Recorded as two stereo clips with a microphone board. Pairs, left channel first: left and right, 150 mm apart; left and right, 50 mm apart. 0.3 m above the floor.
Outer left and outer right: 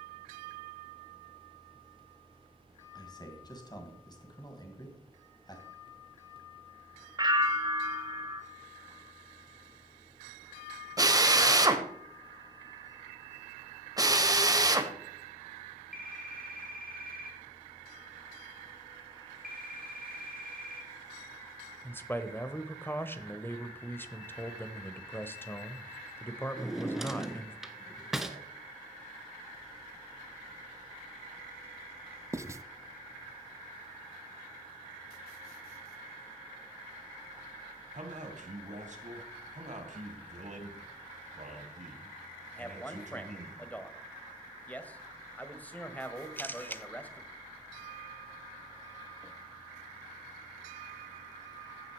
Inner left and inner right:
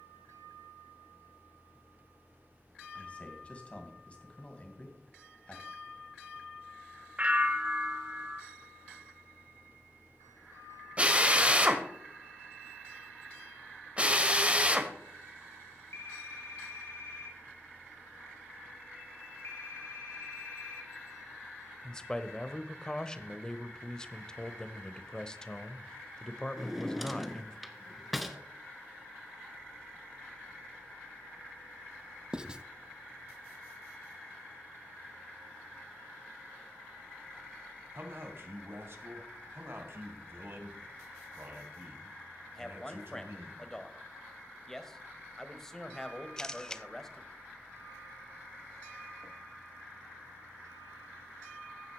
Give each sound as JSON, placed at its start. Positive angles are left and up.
{"t": 3.0, "sound": "a man speaking", "side_deg": 25, "distance_m": 2.5}
{"t": 7.2, "sound": "a bell", "side_deg": -30, "distance_m": 1.2}
{"t": 11.0, "sound": "a drill", "side_deg": -25, "distance_m": 1.2}
{"t": 15.9, "sound": "a phone ringing", "side_deg": 70, "distance_m": 2.0}
{"t": 21.8, "sound": "a man speaking", "side_deg": 15, "distance_m": 0.9}
{"t": 26.6, "sound": "a drawer", "side_deg": 0, "distance_m": 1.1}
{"t": 32.3, "sound": "writing", "side_deg": -20, "distance_m": 0.6}
{"t": 37.9, "sound": "a man speaking", "side_deg": -55, "distance_m": 2.5}
{"t": 42.5, "sound": "a man speaking", "side_deg": 10, "distance_m": 1.2}
{"t": 46.4, "sound": "a camera shutter", "side_deg": 15, "distance_m": 0.6}